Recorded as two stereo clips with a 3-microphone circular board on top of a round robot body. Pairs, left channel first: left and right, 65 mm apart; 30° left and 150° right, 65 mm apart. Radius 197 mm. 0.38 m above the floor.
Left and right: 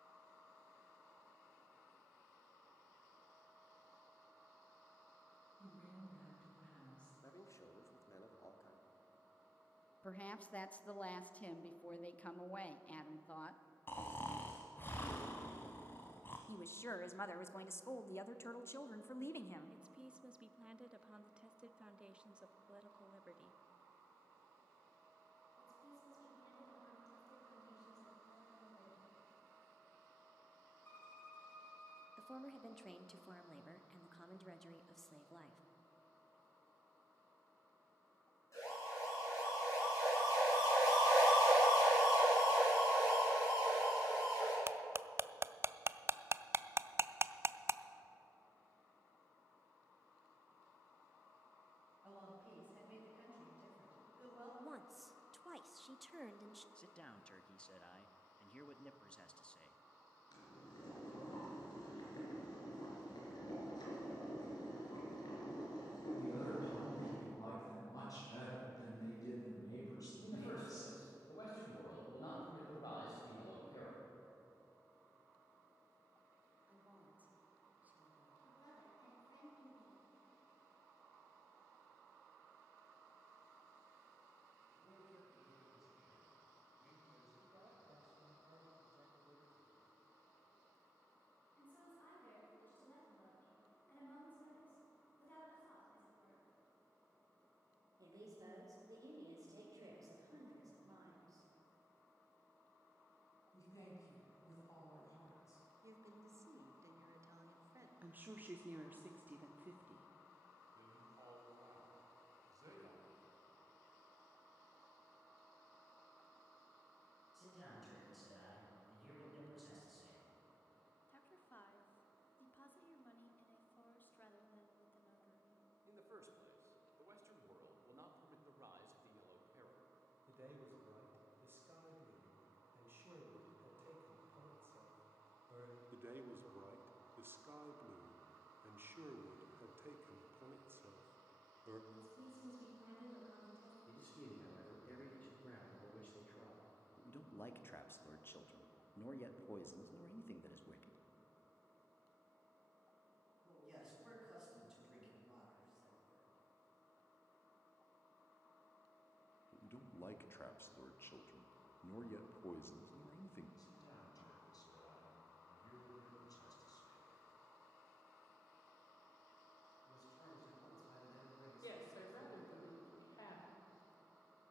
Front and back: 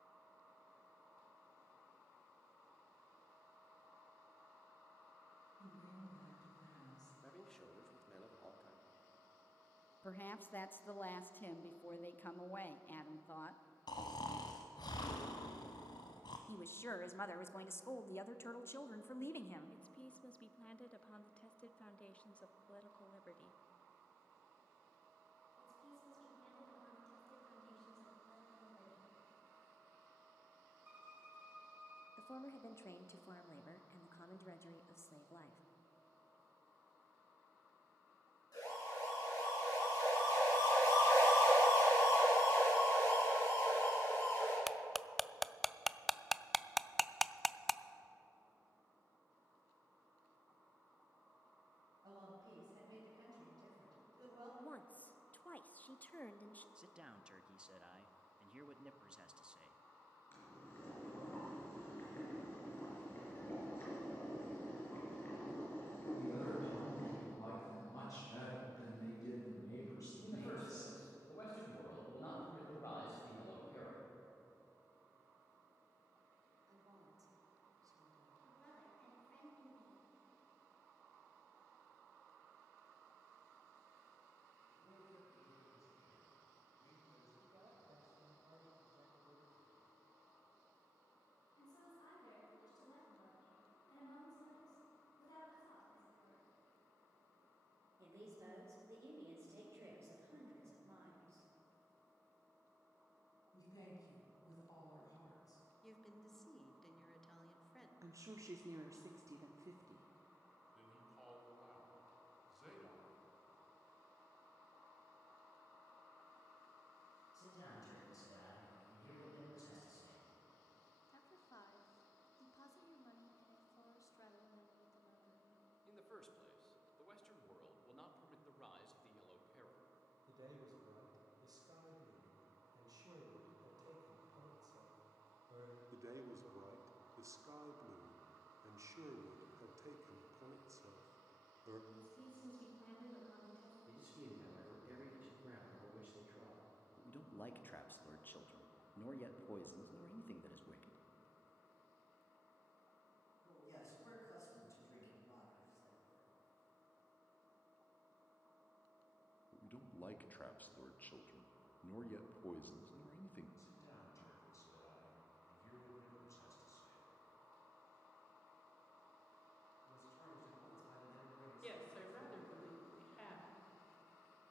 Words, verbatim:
Having shows with men of all kinds. Perhaps that's the last hymn before they come away, Adam thought. He was sure his mother was going to scold the other turtle children for leaving him. Its peace must be planted upon the tested foundations of political liberty. Its peace must be planted upon the tested foundations of political liberty. The former had been trained to farm labor and the common drudgery of slave life. Once, twice, she turned and she... Sit down, Turkey, said I, and hear what Nippers has to say. The other people like them much better than they did their neighbors. In the first place, the Western world will not permit the rise of the yellow peril. I want to love it and friend me. In these boats, the Indians take trips of hundreds of miles. We thank you with all our hearts. You've been deceived in your Italian friend. I'm sure she's nearer sixty than fifty. Then you call her out. Zeta. Sit down, Turtle, said I, and hear what Nippers has to say. Chapter five. Deposit your money in a forest rather than with the notary. In the first place, the Western world will not permit the rise of the yellow peril. The day was bright, the sky blue, and surely it had taken upon itself. The day was bright, the sky blue, and surely it had taken upon itself. We dispute, however, every inch of ground over which they trod. We don't like traps, Lord Children, nor yet poisons, nor anything that is wicked. Oh, yes, we're accustomed to drinking water. We don't like traps, Lord Children, nor yet poisons, nor anything. Sit down, Turtle, said I, and hear what Nippers has to say. Was charged at once by the dead race. Yes, I rather believe we have.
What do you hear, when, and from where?
5.6 s a woman speaking: 15° left, 5 m
7.2 s a man speaking: 110° left, 1.5 m
10.0 s a woman speaking: 45° left, 0.9 m
13.9 s snoring: 30° left, 0.5 m
16.5 s a woman speaking: 60° left, 1.0 m
19.7 s a woman speaking: 25° right, 0.8 m
25.6 s a woman speaking: 110° left, 5 m
30.9 s a violin: 150° left, 5.5 m
32.2 s a woman speaking: 5° left, 1.0 m
38.5 s a siren: 50° left, 6.5 m; by 44.6 s 80° left, 7.5 m
44.7 s cutlery clinking: 55° right, 0.6 m
52.0 s a woman speaking: 165° right, 4 m
54.6 s a woman speaking: straight ahead, 0.9 m
56.8 s a man speaking: 150° left, 0.9 m
60.3 s boiling: 85° left, 4 m
66.2 s a woman speaking: 60° left, 5.5 m
70.2 s a man speaking: 75° left, 3.5 m
76.7 s a woman speaking: 155° right, 2.5 m
78.4 s a woman speaking: 95° left, 5 m
84.7 s a man speaking: 5° right, 5.5 m
87.4 s a man speaking: 130° right, 2.5 m
91.6 s a woman speaking: 25° left, 5 m
98.0 s a woman speaking: 110° right, 2.5 m
103.5 s a woman speaking: 55° left, 4.5 m
105.8 s a woman speaking: 55° right, 1.8 m
108.0 s a woman speaking: 145° right, 1.1 m
110.8 s a man speaking: 65° right, 3 m
117.3 s a man speaking: straight ahead, 6.5 m
121.1 s a woman speaking: 35° left, 1.6 m
125.9 s a man speaking: 55° right, 1.8 m
130.3 s a man speaking: 145° right, 2.5 m
135.9 s a man speaking: 135° right, 1.6 m
141.9 s a woman speaking: 40° right, 3.5 m
143.9 s a man speaking: 150° left, 2.5 m
147.0 s a man speaking: 65° left, 1.3 m
153.4 s a man speaking: 10° right, 5.5 m
159.5 s a man speaking: 75° left, 1.2 m
163.6 s a man speaking: 70° left, 4 m
169.8 s a man speaking: 75° left, 4 m
171.6 s a woman speaking: 105° left, 3 m